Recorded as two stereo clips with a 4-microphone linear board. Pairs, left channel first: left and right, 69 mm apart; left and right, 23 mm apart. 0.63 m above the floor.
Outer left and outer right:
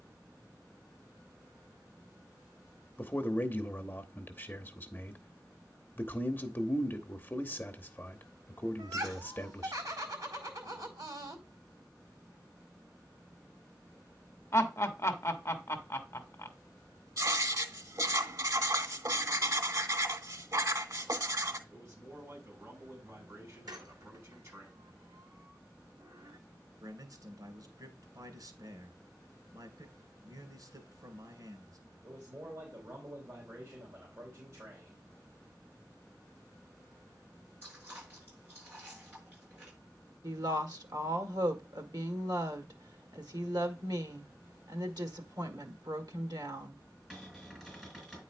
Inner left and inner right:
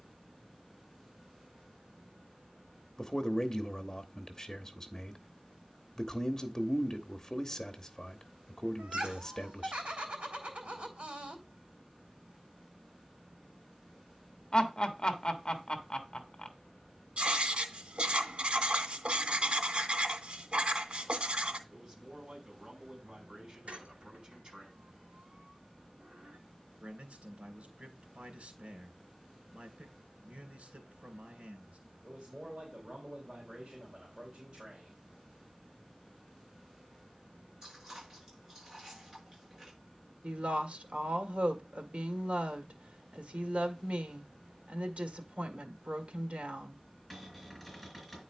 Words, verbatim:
Before the regular allotment of shares was made, the claims of the wounded were fully satisfied according to their established. It was more like the rumbling vibration of an approaching train. For an instant I was gripped by despair. My pick nearly slipped from my hands. It was more like the rumbling vibration of an approaching train. He lost all hope of being loved as he loved me, and the disappointment broke him down.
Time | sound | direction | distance
3.0 | a man speaking | 25° left (ahead or behind) | 0.9 m
8.8 | laughter | 60° right (ahead or behind) | 3.5 m
14.5 | laughter | 40° left (ahead or behind) | 1.2 m
17.2 | writing | 55° right (ahead or behind) | 1.1 m
21.7 | a man speaking | 40° right (ahead or behind) | 5.5 m
23.7 | a squeak | 65° right (ahead or behind) | 1.7 m
26.8 | a man speaking | 65° right (ahead or behind) | 2.5 m
32.0 | a man speaking | 40° right (ahead or behind) | 3 m
37.6 | chewing | 25° right (ahead or behind) | 6 m
40.2 | a woman speaking | 70° right (ahead or behind) | 1.4 m
47.1 | a cupboard door | 5° right (ahead or behind) | 3.5 m